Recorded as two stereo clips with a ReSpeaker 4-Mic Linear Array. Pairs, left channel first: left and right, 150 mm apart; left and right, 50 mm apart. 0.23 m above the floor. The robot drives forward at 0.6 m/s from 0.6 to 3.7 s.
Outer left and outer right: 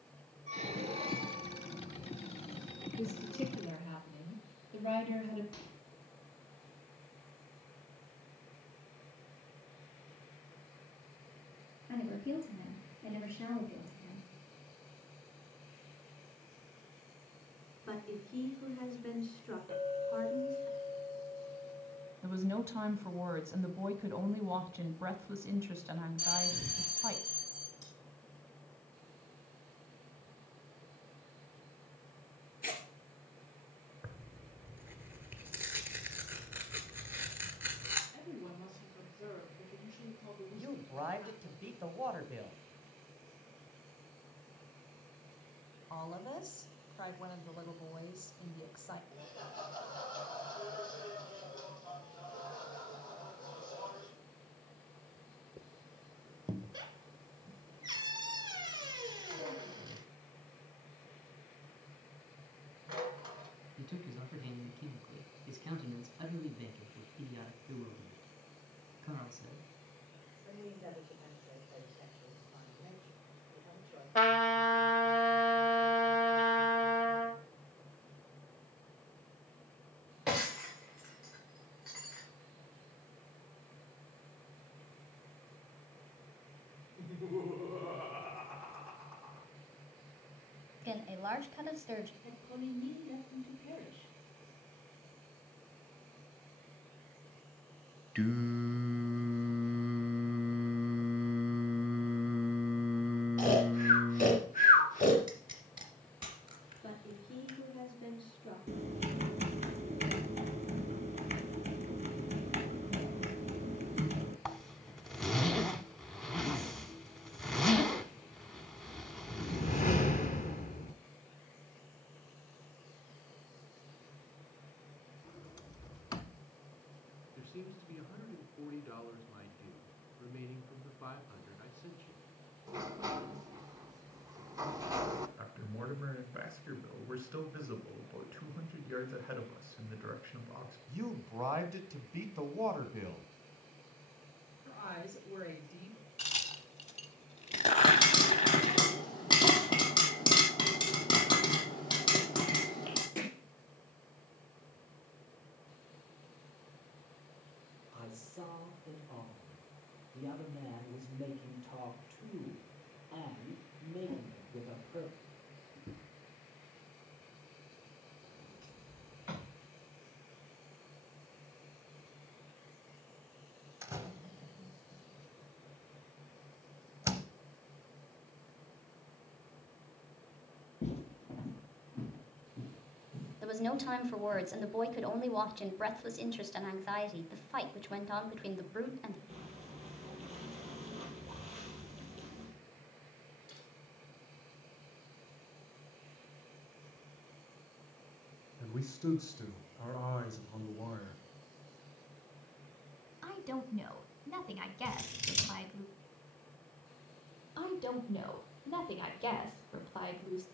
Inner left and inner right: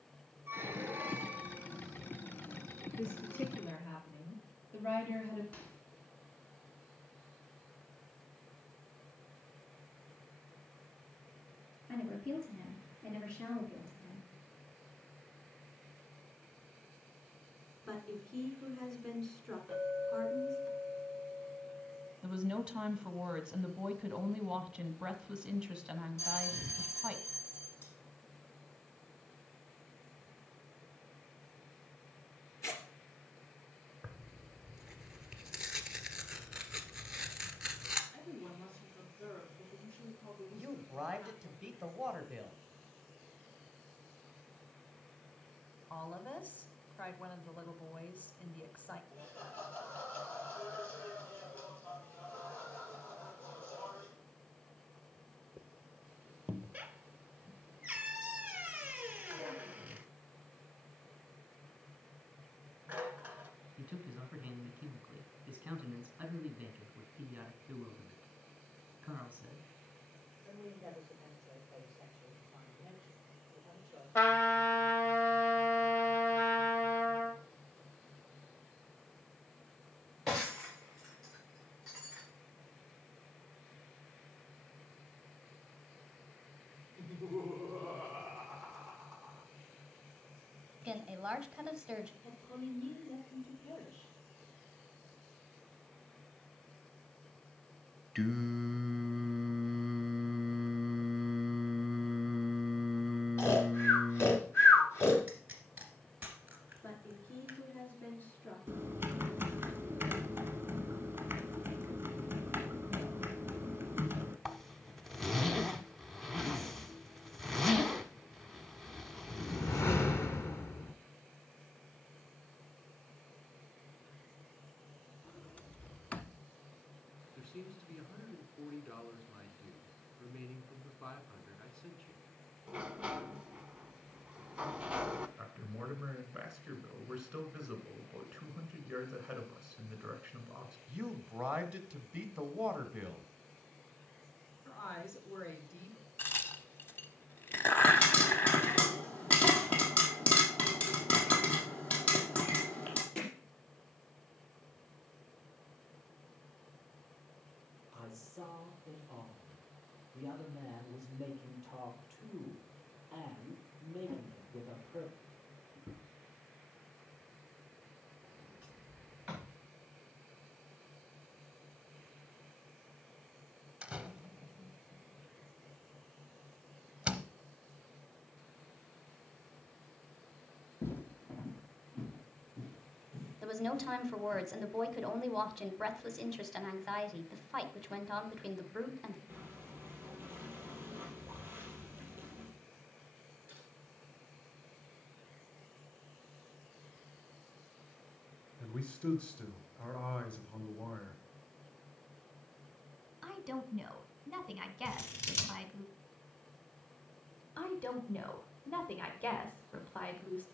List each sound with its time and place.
0.5 s a squeak: 50° right (ahead or behind), 0.9 m; by 2.0 s 30° right (ahead or behind), 1.6 m
3.0 s a woman speaking: 45° left (ahead or behind), 4 m; by 5.4 s 40° left (ahead or behind), 4.5 m
5.5 s a microwave: 30° left (ahead or behind), 2 m
11.9 s a woman speaking: 15° left (ahead or behind), 5 m
17.9 s a woman speaking: 5° left (ahead or behind), 3 m
19.7 s a clink: 30° right (ahead or behind), 6.5 m
22.2 s a woman speaking: 15° right (ahead or behind), 1.1 m
26.2 s a bell: 65° left (ahead or behind), 4.5 m
27.8 s cutlery clinking: 55° left (ahead or behind), 4.5 m
32.6 s tearing paper: 75° left (ahead or behind), 2.5 m
34.0 s tearing paper: 15° right (ahead or behind), 1.1 m
38.1 s a woman speaking: 25° left (ahead or behind), 4 m
40.5 s a man speaking: 10° right (ahead or behind), 1.4 m
45.9 s a woman speaking: 30° left (ahead or behind), 1.3 m
49.1 s laughter: 30° left (ahead or behind), 4.5 m
55.6 s a squeak: 30° right (ahead or behind), 0.6 m
59.3 s dishes clattering: 30° right (ahead or behind), 1.8 m
63.8 s a man speaking: 30° right (ahead or behind), 2.0 m
70.5 s a man speaking: 5° right (ahead or behind), 7.5 m
74.2 s a trumpet: 60° left (ahead or behind), 1.8 m
80.3 s breaking glass: 5° right (ahead or behind), 5.5 m
87.0 s laughter: 10° right (ahead or behind), 7.5 m
90.8 s a woman speaking: 20° right (ahead or behind), 1.2 m
92.2 s a woman speaking: 75° left (ahead or behind), 3.5 m
98.2 s singing: 5° left (ahead or behind), 0.9 m
103.4 s snoring: 60° left (ahead or behind), 3 m
105.3 s a pop: 35° right (ahead or behind), 1.9 m
106.8 s a woman speaking: 35° left (ahead or behind), 4 m
108.7 s typing on a keyboard: 45° right (ahead or behind), 1.3 m
114.5 s a zipper: centre (ahead or behind), 0.9 m
119.4 s a whoosh: 60° left (ahead or behind), 1.0 m
125.2 s a sliding door: 25° left (ahead or behind), 0.7 m
127.3 s a man speaking: 10° left (ahead or behind), 1.9 m
132.7 s a sliding door: 25° right (ahead or behind), 0.6 m
135.4 s a man speaking: 15° right (ahead or behind), 2.5 m
140.9 s a man speaking: 20° right (ahead or behind), 1.4 m
144.7 s a woman speaking: 60° left (ahead or behind), 3 m
146.2 s a crack: 45° left (ahead or behind), 0.7 m
147.8 s a pop: 30° left (ahead or behind), 1.8 m
153.2 s hammering: 10° left (ahead or behind), 5 m
157.9 s a man speaking: 5° right (ahead or behind), 6 m
164.1 s a drawer: 35° right (ahead or behind), 5 m
168.2 s a sliding door: 25° right (ahead or behind), 6 m
173.8 s a door slam: 20° right (ahead or behind), 0.8 m
180.8 s footsteps: 55° left (ahead or behind), 0.6 m; by 184.4 s 5° left (ahead or behind), 4.5 m
183.4 s a woman speaking: centre (ahead or behind), 1.2 m
189.3 s breathing: 45° right (ahead or behind), 4.5 m
193.5 s typing on a keyboard: 40° right (ahead or behind), 6.5 m
198.6 s a man speaking: 20° left (ahead or behind), 1.1 m
203.2 s a woman speaking: 5° left (ahead or behind), 1.1 m
204.8 s scissors: 55° left (ahead or behind), 2.5 m
207.6 s a woman speaking: 35° left (ahead or behind), 1.1 m